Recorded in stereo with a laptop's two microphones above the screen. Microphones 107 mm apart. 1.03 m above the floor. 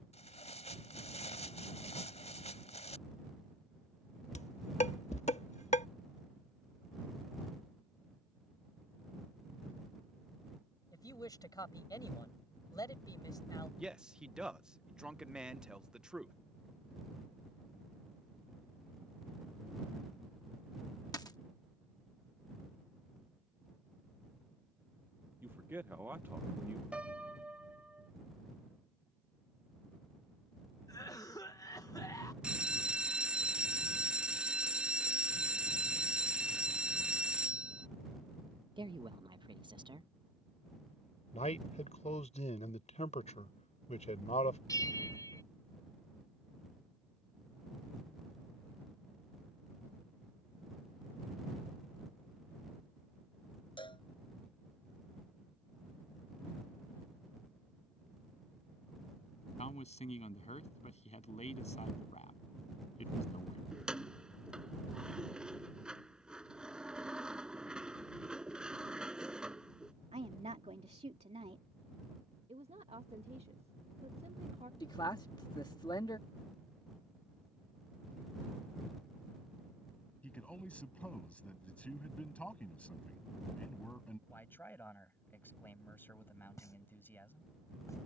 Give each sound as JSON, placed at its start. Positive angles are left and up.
{"t": 0.1, "sound": "tearing paper", "side_deg": 70}
{"t": 4.3, "sound": "dishes clattering", "side_deg": 85}
{"t": 10.9, "sound": "a woman speaking", "side_deg": 35}
{"t": 13.8, "sound": "a man speaking", "side_deg": -5}
{"t": 21.1, "sound": "a dropped coin", "side_deg": 35}
{"t": 25.4, "sound": "a man speaking", "side_deg": -20}
{"t": 26.9, "sound": "a piano", "side_deg": -10}
{"t": 30.9, "sound": "a cough", "side_deg": 30}
{"t": 32.4, "sound": "a bell", "side_deg": -10}
{"t": 38.8, "sound": "a woman speaking", "side_deg": -45}
{"t": 41.3, "sound": "a man speaking", "side_deg": 85}
{"t": 44.7, "sound": "a bell", "side_deg": 30}
{"t": 53.8, "sound": "a cowbell", "side_deg": 45}
{"t": 59.6, "sound": "a man speaking", "side_deg": 70}
{"t": 63.7, "sound": "keys jangling", "side_deg": -5}
{"t": 70.1, "sound": "a woman speaking", "side_deg": -70}
{"t": 72.5, "sound": "a woman speaking", "side_deg": -65}
{"t": 74.8, "sound": "a man speaking", "side_deg": 40}
{"t": 80.2, "sound": "a man speaking", "side_deg": 10}
{"t": 84.3, "sound": "a man speaking", "side_deg": 15}
{"t": 86.6, "sound": "a pop", "side_deg": 30}